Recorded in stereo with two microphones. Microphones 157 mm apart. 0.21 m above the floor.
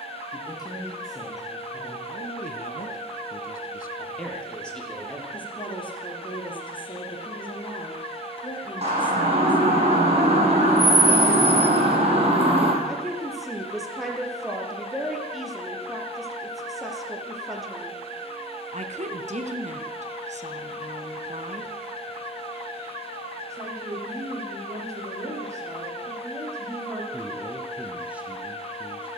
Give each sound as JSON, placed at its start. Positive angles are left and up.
{"t": 0.3, "sound": "a man speaking", "side_deg": 25, "distance_m": 3.0}
{"t": 2.1, "sound": "a man speaking", "side_deg": 60, "distance_m": 2.5}
{"t": 4.0, "sound": "a man speaking", "side_deg": 5, "distance_m": 6.0}
{"t": 5.3, "sound": "a woman speaking", "side_deg": 30, "distance_m": 5.0}
{"t": 8.8, "sound": "a siren", "side_deg": -40, "distance_m": 8.0}
{"t": 12.8, "sound": "a woman speaking", "side_deg": 0, "distance_m": 4.5}
{"t": 18.7, "sound": "a woman speaking", "side_deg": -45, "distance_m": 2.0}
{"t": 23.5, "sound": "a woman speaking", "side_deg": -15, "distance_m": 10.0}
{"t": 27.1, "sound": "a man speaking", "side_deg": -10, "distance_m": 2.5}